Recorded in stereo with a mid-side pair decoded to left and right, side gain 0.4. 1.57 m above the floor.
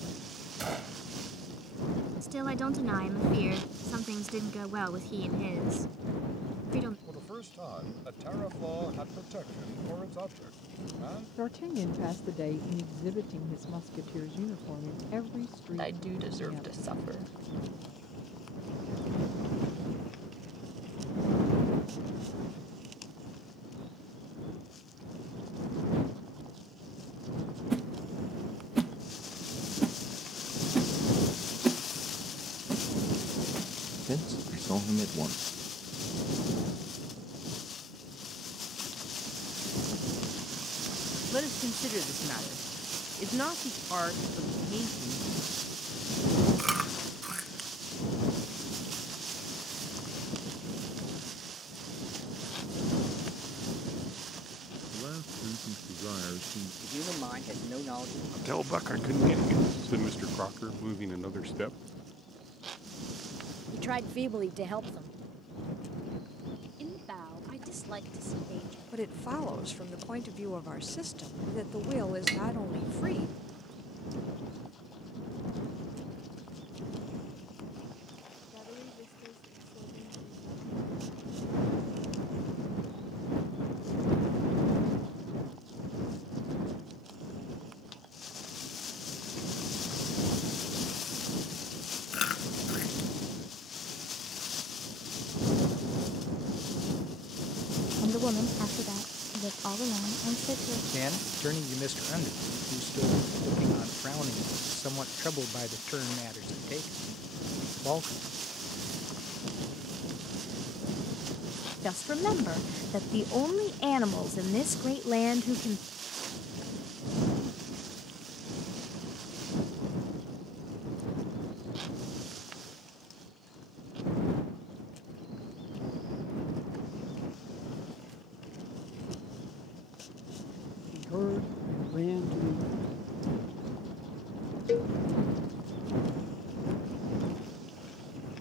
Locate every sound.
0.6 s a gunshot: 40° right
2.2 s a woman speaking: 40° right
7.1 s a man speaking: 20° right
11.4 s a woman speaking: 65° left
15.7 s a woman speaking: 50° right
27.7 s a whoosh: 30° right
34.1 s a man speaking: straight ahead
41.3 s a man speaking: straight ahead
46.6 s chewing: 20° right
54.9 s a man speaking: 55° right
56.8 s a man speaking: 15° right
58.3 s a man speaking: 10° right
63.7 s a woman speaking: 65° right
66.8 s a woman speaking: 50° right
68.9 s a woman speaking: 15° left
72.3 s tapping: 30° right
78.5 s a woman speaking: 65° left
92.1 s chewing: 65° left
98.0 s a woman speaking: 20° left
100.9 s a man speaking: 50° left
111.8 s a woman speaking: 55° left
130.9 s a man speaking: 65° left
134.7 s a cowbell: 50° left